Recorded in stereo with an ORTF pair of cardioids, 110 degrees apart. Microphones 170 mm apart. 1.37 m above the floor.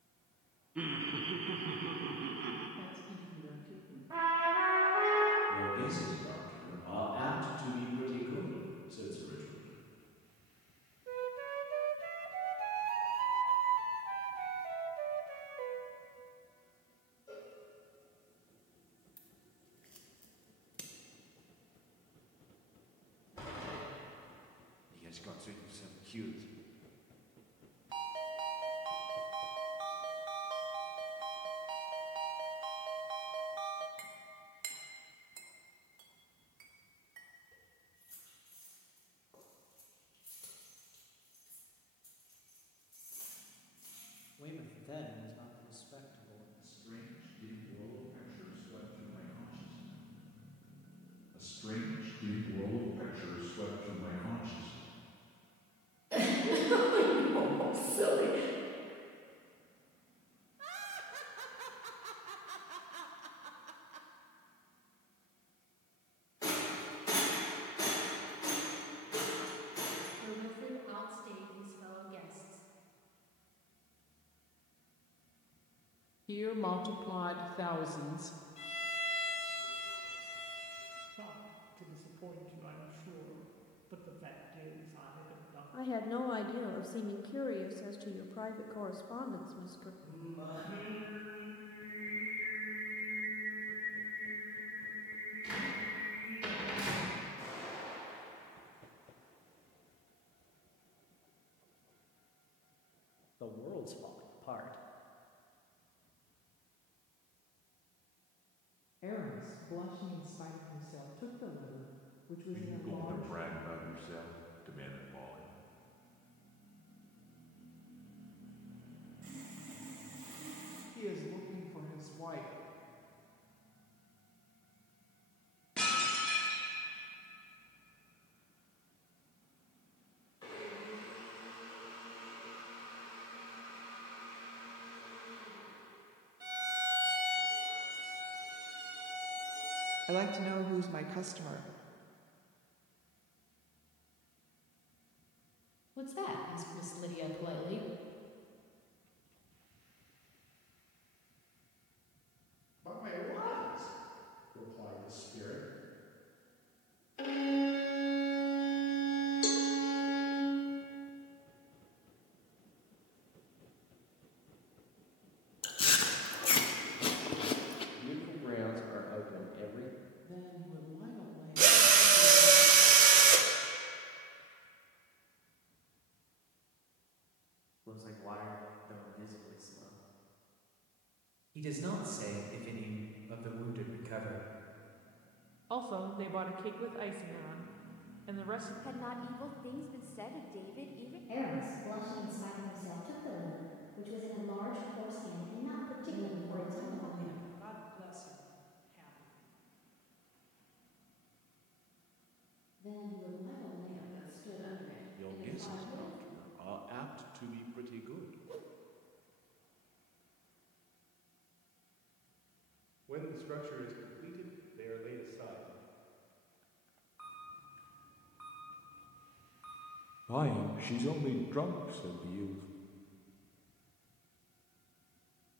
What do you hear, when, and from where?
0.8 s laughter: 5° right, 0.8 m; by 2.7 s 80° right, 1.3 m
2.8 s a woman speaking: 5° left, 1.7 m
4.1 s a trumpet: 20° right, 1.4 m
5.5 s a man speaking: 70° left, 2.5 m
11.1 s a flute: 65° right, 0.6 m
17.3 s a cowbell: 20° left, 2.5 m
19.2 s scissors: 5° left, 1.0 m
23.4 s a door slam: 15° left, 3 m
24.9 s a man speaking: straight ahead, 1.3 m
27.9 s a ringtone: 30° right, 0.6 m
34.0 s a clink: 60° right, 0.9 m
37.5 s keys jangling: 20° left, 2.5 m
44.4 s a man speaking: 25° left, 1.1 m
46.6 s a man speaking: 55° left, 3 m
51.3 s a man speaking: 15° left, 1.6 m
56.1 s a giggle: 15° right, 2 m
60.6 s laughter: 45° right, 0.8 m
66.4 s a rattle: 20° left, 2.0 m
70.2 s a woman speaking: 50° right, 1.5 m
76.3 s a woman speaking: 20° left, 0.8 m
78.6 s a violin: 40° left, 1.0 m
81.2 s a woman speaking: 35° right, 1.0 m
85.7 s a woman speaking: 25° left, 0.7 m
90.0 s singing: 20° left, 3 m
95.4 s a cupboard door: 5° right, 2.5 m
97.4 s an explosion: 15° left, 1.9 m
103.4 s a man speaking: 55° left, 0.8 m
109.0 s a woman speaking: 50° left, 0.9 m
112.5 s a man speaking: 10° left, 1.5 m
119.2 s sawing: 50° right, 1.5 m
121.0 s a woman speaking: 20° left, 1.0 m
125.8 s dishes clattering: 5° left, 2.0 m
130.4 s a blender: 30° left, 2.5 m
136.4 s a violin: 20° right, 1.5 m
140.1 s a woman speaking: 45° right, 0.7 m
146.0 s a woman speaking: 45° left, 1.1 m
152.8 s a man speaking: 60° left, 2.5 m
157.2 s a violin: 50° left, 1.2 m
159.4 s a cowbell: 60° left, 1.0 m
165.6 s chewing: 35° left, 0.6 m
167.9 s a man speaking: 30° left, 1.2 m
170.2 s a woman speaking: 20° left, 2 m
171.6 s a drill: 55° right, 0.7 m
177.9 s a man speaking: 15° left, 1.6 m
181.6 s a man speaking: 60° right, 1.3 m
185.7 s a woman speaking: 30° right, 0.6 m
188.8 s a woman speaking: 15° left, 0.8 m
191.3 s a woman speaking: 45° left, 1.4 m
196.1 s a woman speaking: 65° right, 1.4 m
197.6 s a woman speaking: straight ahead, 2 m
202.8 s a woman speaking: 50° left, 1.7 m
205.2 s a man speaking: 70° right, 0.8 m
208.5 s a whoosh: 40° right, 0.7 m
213.1 s a man speaking: 70° right, 1.3 m
217.2 s a camera shutter: 15° right, 1.7 m
220.3 s a man speaking: 15° left, 0.8 m